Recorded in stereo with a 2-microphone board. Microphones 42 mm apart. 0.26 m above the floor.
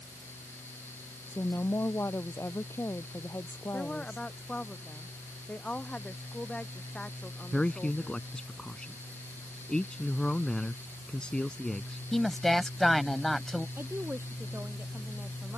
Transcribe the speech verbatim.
So no more water was ever carried for the head squires. There were about twelve of them. They all had their school bags or satchels on Very their shoulders. Few neglect this precaution. Each, in her own manner, conceals the eggs. He must ask Dinah not to... I do wish you could go and get something nice for Mother.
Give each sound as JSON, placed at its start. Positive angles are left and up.
{"t": 1.3, "sound": "a woman speaking", "side_deg": 80}
{"t": 3.7, "sound": "a woman speaking", "side_deg": 25}
{"t": 7.5, "sound": "a man speaking", "side_deg": 20}
{"t": 12.1, "sound": "a woman speaking", "side_deg": 10}
{"t": 13.8, "sound": "a woman speaking", "side_deg": -55}